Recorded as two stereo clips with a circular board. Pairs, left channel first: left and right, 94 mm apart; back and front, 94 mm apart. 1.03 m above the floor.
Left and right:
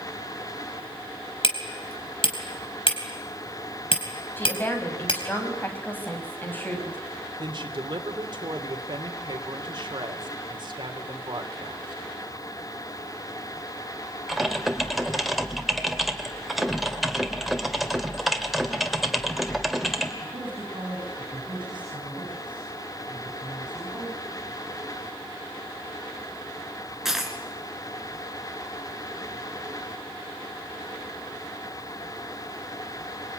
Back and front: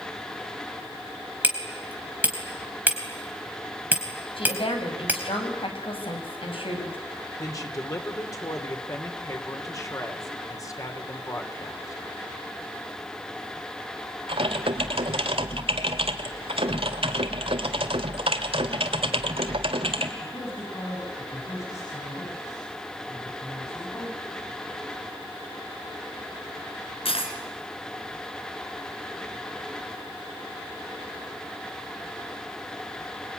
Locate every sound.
1.4 s hammering: 70° left, 4 m
4.4 s a woman speaking: 160° left, 5.5 m
7.4 s a woman speaking: 125° right, 3 m
14.3 s typing on a keyboard: straight ahead, 2 m
20.2 s a man speaking: 125° right, 6 m
27.1 s a dropped coin: 175° right, 3.5 m